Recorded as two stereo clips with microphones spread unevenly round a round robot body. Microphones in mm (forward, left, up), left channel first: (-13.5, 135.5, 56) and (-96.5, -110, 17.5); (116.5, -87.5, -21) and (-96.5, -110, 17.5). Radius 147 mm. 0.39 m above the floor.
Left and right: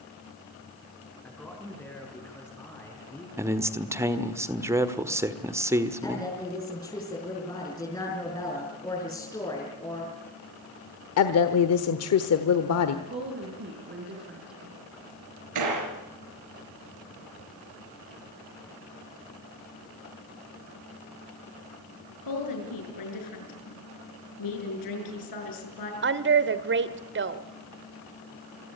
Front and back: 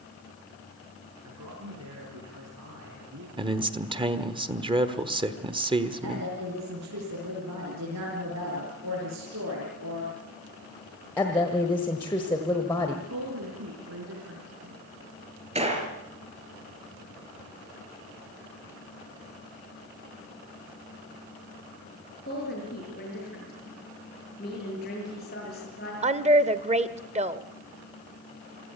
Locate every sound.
1.2 s a man speaking: 155° left, 4 m
3.4 s a man speaking: 120° right, 1.3 m
6.0 s a woman speaking: 150° left, 5 m
11.2 s a woman speaking: 75° left, 1.2 m
13.1 s a woman speaking: 155° right, 4.5 m
15.6 s a gunshot: 110° right, 4 m
22.2 s a woman speaking: 65° left, 6.5 m
26.0 s a woman speaking: 115° right, 1.2 m